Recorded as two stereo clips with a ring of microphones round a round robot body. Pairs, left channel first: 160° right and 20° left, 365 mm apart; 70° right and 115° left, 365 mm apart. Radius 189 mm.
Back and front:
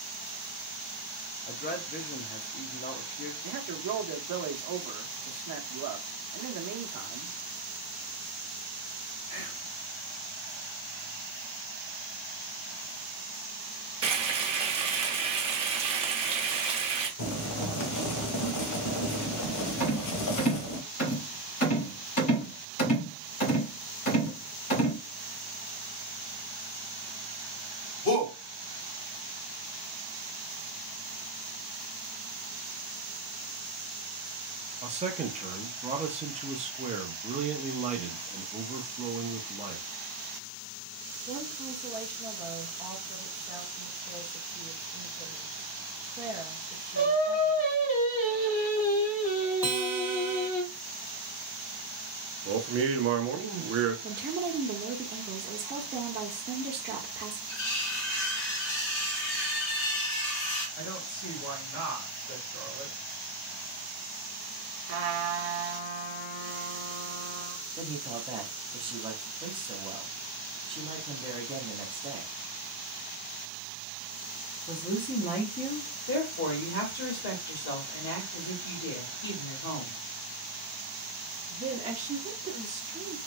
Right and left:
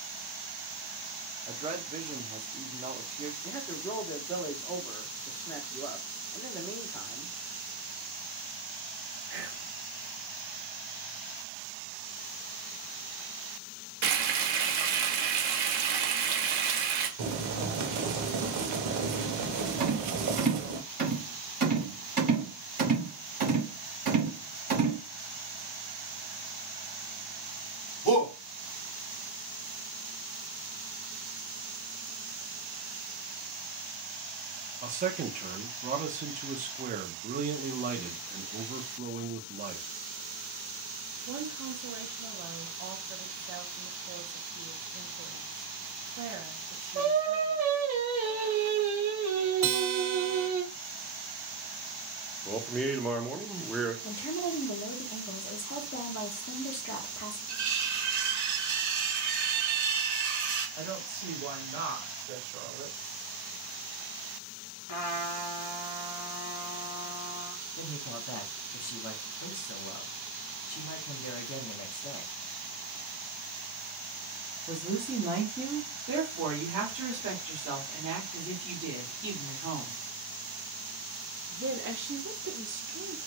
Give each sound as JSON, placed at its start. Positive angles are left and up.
{"t": 1.5, "sound": "a man speaking", "azimuth_deg": 165, "distance_m": 0.7}
{"t": 3.4, "sound": "a man speaking", "azimuth_deg": 10, "distance_m": 0.9}
{"t": 9.3, "sound": "whispering", "azimuth_deg": 165, "distance_m": 1.8}
{"t": 14.0, "sound": "frying", "azimuth_deg": 100, "distance_m": 1.0}
{"t": 17.2, "sound": "boiling", "azimuth_deg": 160, "distance_m": 0.7}
{"t": 19.8, "sound": "a rattle", "azimuth_deg": 175, "distance_m": 2.0}
{"t": 28.1, "sound": "a shout", "azimuth_deg": -145, "distance_m": 1.9}
{"t": 34.8, "sound": "a man speaking", "azimuth_deg": 70, "distance_m": 0.6}
{"t": 41.3, "sound": "a woman speaking", "azimuth_deg": 95, "distance_m": 0.8}
{"t": 47.0, "sound": "singing", "azimuth_deg": 175, "distance_m": 1.9}
{"t": 49.6, "sound": "a guitar", "azimuth_deg": 105, "distance_m": 1.0}
{"t": 52.5, "sound": "a man speaking", "azimuth_deg": 20, "distance_m": 0.7}
{"t": 54.0, "sound": "a woman speaking", "azimuth_deg": -30, "distance_m": 0.7}
{"t": 57.5, "sound": "cutlery clinking", "azimuth_deg": 175, "distance_m": 1.8}
{"t": 60.8, "sound": "a woman speaking", "azimuth_deg": 165, "distance_m": 1.9}
{"t": 64.9, "sound": "a trumpet", "azimuth_deg": -25, "distance_m": 0.6}
{"t": 67.8, "sound": "a man speaking", "azimuth_deg": -45, "distance_m": 1.0}
{"t": 74.7, "sound": "a woman speaking", "azimuth_deg": 175, "distance_m": 1.0}
{"t": 76.1, "sound": "a woman speaking", "azimuth_deg": 165, "distance_m": 1.6}
{"t": 81.5, "sound": "a woman speaking", "azimuth_deg": 80, "distance_m": 1.2}